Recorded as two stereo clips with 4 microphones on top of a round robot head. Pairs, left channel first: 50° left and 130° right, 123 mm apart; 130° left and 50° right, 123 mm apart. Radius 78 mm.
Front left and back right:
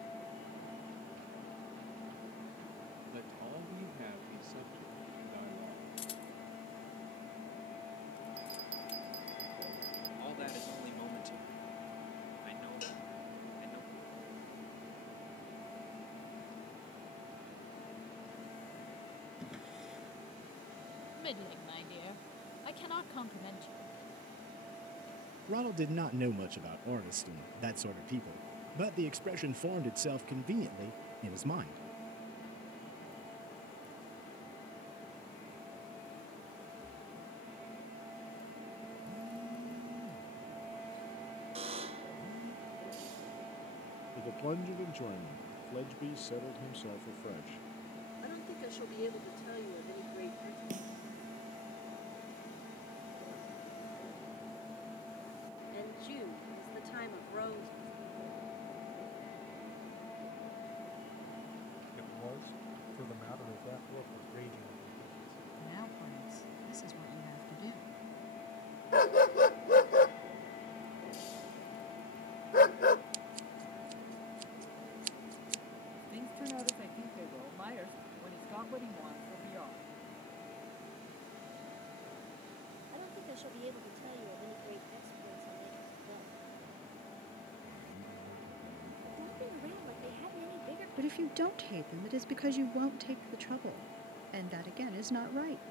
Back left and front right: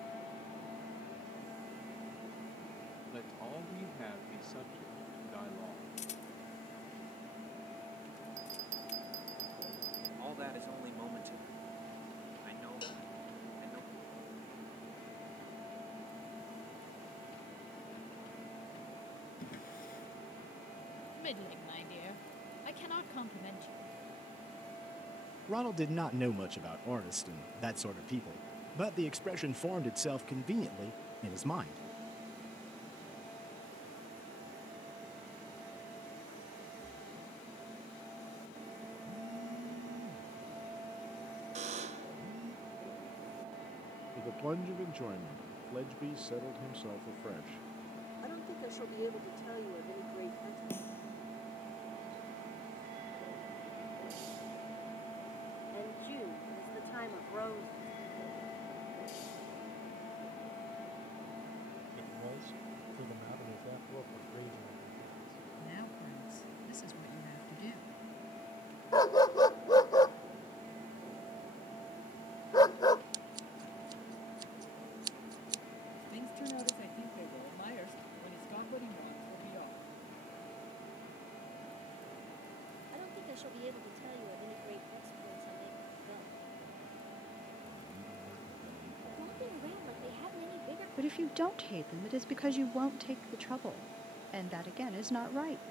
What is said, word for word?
Let all we have be subject to thy law. All that is only momentary. I know that. I know. Middling, my dear. I cannot compliment you. Ronald did not know much about artists and that sort of people, but the expression formed itself conveniently in his mind. With a plunge of enjoyment, Fledgeby settled himself afresh. I don't think I shall be able to tell you of any great principle. And June is the time of roses. It was, for the matter of that book of raging over things. Now, Prince, this is what you have to do. Things turn out as I think they will. Midas, when he's got what he wants, will be off. I don't think I shall be able to tell you of any great exploits on the event. Wandering around like they haven't any bigger... But if you don't hate them, it is because you won't take the trouble. And that, again, is not right.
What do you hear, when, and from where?
3.1 s a man speaking: 145° right
6.0 s a camera shutter: 100° left
8.4 s a bell: 85° right
10.2 s a man speaking: 25° left
12.8 s a cowbell: 75° left
19.4 s a drawer: 145° left
21.2 s a woman speaking: 100° left
25.5 s a man speaking: 135° right
36.8 s a splash: 25° right
39.0 s a phone buzzing: 80° right
41.5 s a buzzer: 85° right
44.1 s a man speaking: 30° left
48.2 s a woman speaking: 65° left
50.7 s a snare drum: 155° right
55.7 s a woman speaking: 55° left
62.0 s a man speaking: 25° right
63.9 s a man speaking: 70° left
65.6 s a woman speaking: 115° left
68.9 s a dog barking: 70° left
73.1 s scissors: 110° right
75.9 s a man speaking: 150° left
82.9 s a woman speaking: 90° right
87.6 s a man speaking: 110° right
89.2 s a woman speaking: 100° right
91.0 s a woman speaking: 135° right